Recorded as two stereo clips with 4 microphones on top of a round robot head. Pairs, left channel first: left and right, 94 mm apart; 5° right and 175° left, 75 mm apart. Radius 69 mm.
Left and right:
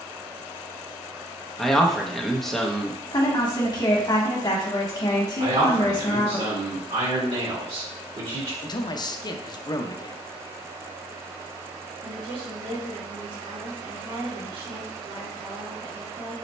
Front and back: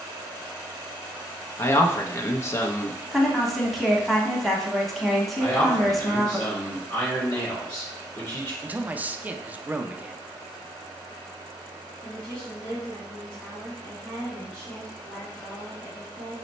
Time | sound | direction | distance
1.6 | a man speaking | straight ahead | 0.6 m
3.1 | a woman speaking | 80° left | 1.1 m
5.4 | a man speaking | 65° right | 2.0 m
8.6 | a man speaking | 110° left | 0.5 m
12.0 | a woman speaking | 80° right | 1.6 m